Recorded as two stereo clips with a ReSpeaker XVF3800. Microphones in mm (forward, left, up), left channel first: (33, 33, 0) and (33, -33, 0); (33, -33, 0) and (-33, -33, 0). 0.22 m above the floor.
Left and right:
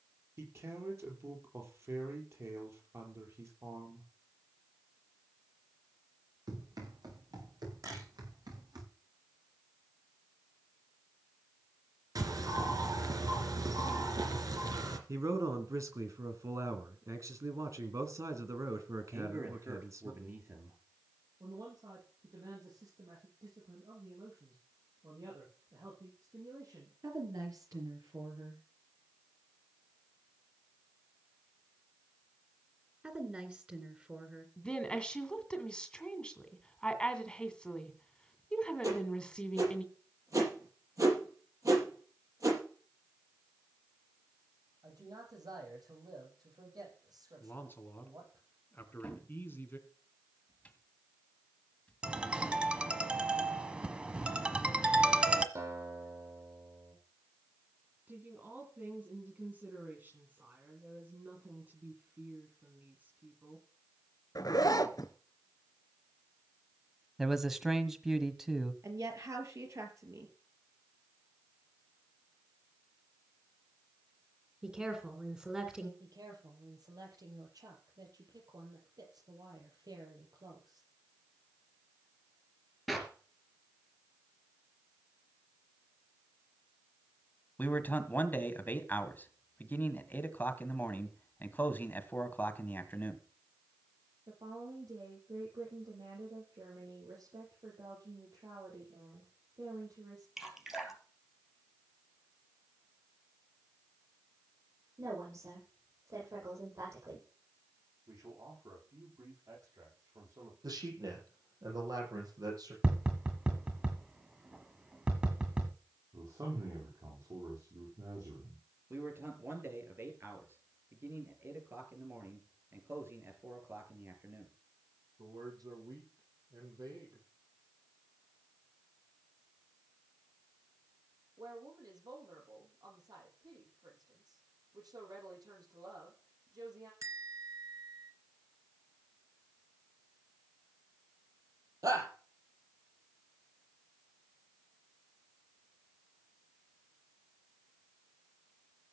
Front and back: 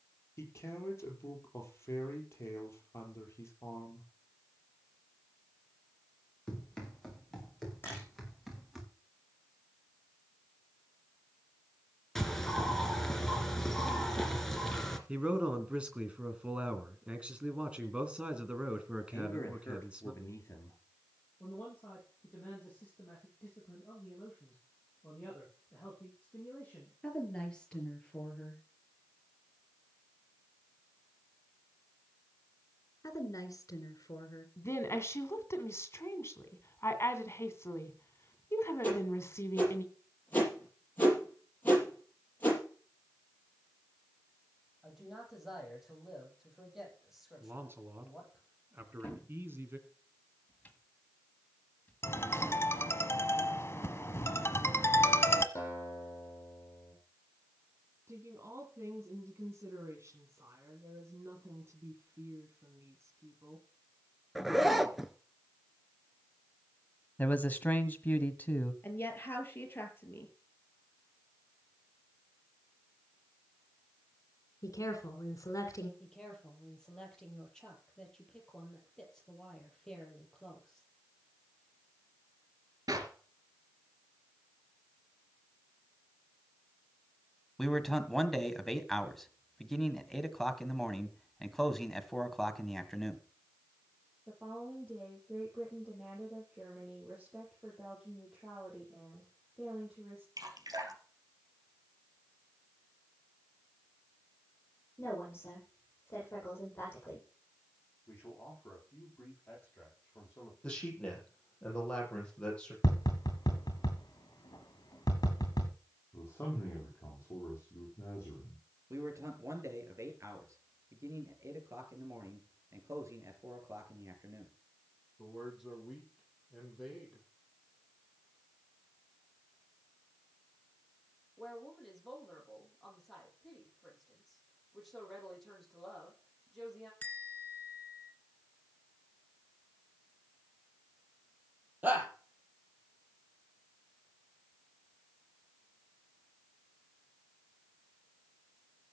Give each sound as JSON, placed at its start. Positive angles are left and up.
{"t": 0.4, "sound": "a man speaking", "azimuth_deg": -45, "distance_m": 4.5}
{"t": 6.5, "sound": "running footsteps", "azimuth_deg": -75, "distance_m": 7.5}
{"t": 7.8, "sound": "a camera shutter", "azimuth_deg": -60, "distance_m": 8.0}
{"t": 12.2, "sound": "a bird", "azimuth_deg": -85, "distance_m": 2.5}
{"t": 15.1, "sound": "a man speaking", "azimuth_deg": -110, "distance_m": 2.5}
{"t": 19.1, "sound": "a man speaking", "azimuth_deg": -50, "distance_m": 4.5}
{"t": 21.4, "sound": "a man speaking", "azimuth_deg": -65, "distance_m": 7.5}
{"t": 27.0, "sound": "a woman speaking", "azimuth_deg": -75, "distance_m": 4.5}
{"t": 33.0, "sound": "a woman speaking", "azimuth_deg": -20, "distance_m": 2.5}
{"t": 34.6, "sound": "a woman speaking", "azimuth_deg": 20, "distance_m": 2.0}
{"t": 38.8, "sound": "a whoosh", "azimuth_deg": -60, "distance_m": 6.0}
{"t": 44.8, "sound": "a man speaking", "azimuth_deg": -95, "distance_m": 8.5}
{"t": 47.4, "sound": "a man speaking", "azimuth_deg": 140, "distance_m": 2.5}
{"t": 48.8, "sound": "a cupboard door", "azimuth_deg": 40, "distance_m": 1.8}
{"t": 52.0, "sound": "a ringtone", "azimuth_deg": -20, "distance_m": 1.2}
{"t": 55.5, "sound": "a guitar", "azimuth_deg": -50, "distance_m": 7.5}
{"t": 58.1, "sound": "a woman speaking", "azimuth_deg": -145, "distance_m": 2.5}
{"t": 64.3, "sound": "a zipper", "azimuth_deg": 95, "distance_m": 1.0}
{"t": 67.2, "sound": "a man speaking", "azimuth_deg": -10, "distance_m": 1.2}
{"t": 68.8, "sound": "a woman speaking", "azimuth_deg": -55, "distance_m": 4.0}
{"t": 74.6, "sound": "a woman speaking", "azimuth_deg": -15, "distance_m": 2.5}
{"t": 76.0, "sound": "a woman speaking", "azimuth_deg": -80, "distance_m": 6.0}
{"t": 82.9, "sound": "a clap", "azimuth_deg": 180, "distance_m": 2.5}
{"t": 87.6, "sound": "a man speaking", "azimuth_deg": 85, "distance_m": 1.6}
{"t": 94.3, "sound": "a woman speaking", "azimuth_deg": -95, "distance_m": 5.5}
{"t": 100.4, "sound": "dripping", "azimuth_deg": -175, "distance_m": 3.0}
{"t": 105.0, "sound": "a woman speaking", "azimuth_deg": -55, "distance_m": 9.0}
{"t": 108.1, "sound": "a man speaking", "azimuth_deg": -60, "distance_m": 9.0}
{"t": 110.6, "sound": "a man speaking", "azimuth_deg": -70, "distance_m": 6.0}
{"t": 112.8, "sound": "tapping", "azimuth_deg": -15, "distance_m": 2.5}
{"t": 116.1, "sound": "a man speaking", "azimuth_deg": -55, "distance_m": 7.0}
{"t": 118.9, "sound": "a man speaking", "azimuth_deg": -140, "distance_m": 4.0}
{"t": 125.2, "sound": "a man speaking", "azimuth_deg": -90, "distance_m": 7.5}
{"t": 131.4, "sound": "a woman speaking", "azimuth_deg": -85, "distance_m": 8.5}
{"t": 137.0, "sound": "a bell", "azimuth_deg": -60, "distance_m": 2.0}
{"t": 141.8, "sound": "a shout", "azimuth_deg": -115, "distance_m": 5.0}